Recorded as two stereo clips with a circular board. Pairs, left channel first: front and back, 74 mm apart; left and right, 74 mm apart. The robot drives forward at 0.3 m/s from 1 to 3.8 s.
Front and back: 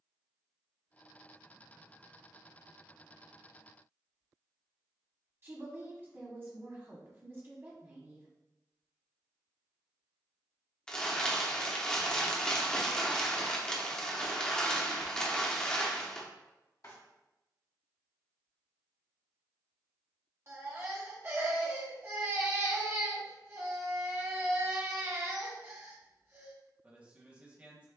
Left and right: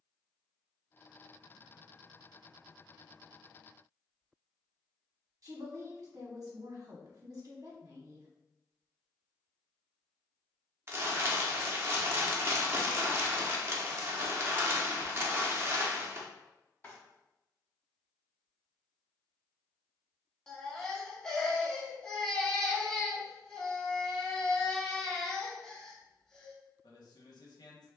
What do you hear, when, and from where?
5.4 s a woman speaking: 130° right, 0.9 m
10.9 s crumpling: 70° right, 0.6 m
16.8 s a drawer: 30° left, 1.5 m
20.5 s a baby crying: 165° left, 0.9 m
26.8 s a man speaking: 110° left, 1.0 m